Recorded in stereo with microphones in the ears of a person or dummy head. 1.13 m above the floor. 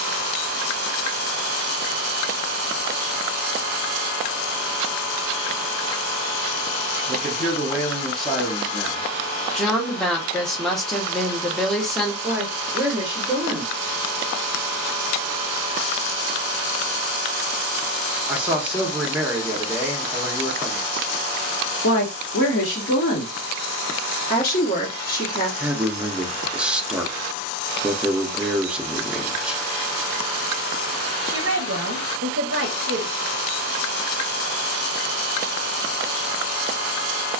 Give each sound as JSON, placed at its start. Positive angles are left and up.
{"t": 7.1, "sound": "a man speaking", "side_deg": -5, "distance_m": 1.0}
{"t": 9.6, "sound": "a woman speaking", "side_deg": 10, "distance_m": 0.7}
{"t": 12.2, "sound": "a woman speaking", "side_deg": -5, "distance_m": 0.8}
{"t": 18.3, "sound": "a man speaking", "side_deg": -5, "distance_m": 0.7}
{"t": 21.8, "sound": "a woman speaking", "side_deg": 65, "distance_m": 1.3}
{"t": 24.3, "sound": "a woman speaking", "side_deg": 35, "distance_m": 0.8}
{"t": 25.6, "sound": "a man speaking", "side_deg": -15, "distance_m": 0.5}
{"t": 31.3, "sound": "a woman speaking", "side_deg": -60, "distance_m": 0.6}